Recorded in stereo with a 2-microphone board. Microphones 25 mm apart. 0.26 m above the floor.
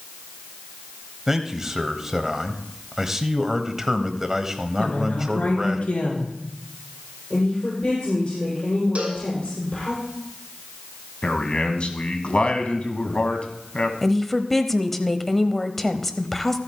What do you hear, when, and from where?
1.3 s a man speaking: 20° right (ahead or behind), 1.1 m
4.8 s a woman speaking: 70° left (ahead or behind), 4 m
7.3 s a woman speaking: 45° left (ahead or behind), 8 m
8.9 s a cowbell: 60° right (ahead or behind), 3.5 m
11.2 s a man speaking: 50° left (ahead or behind), 1.9 m
14.0 s a woman speaking: 10° left (ahead or behind), 0.9 m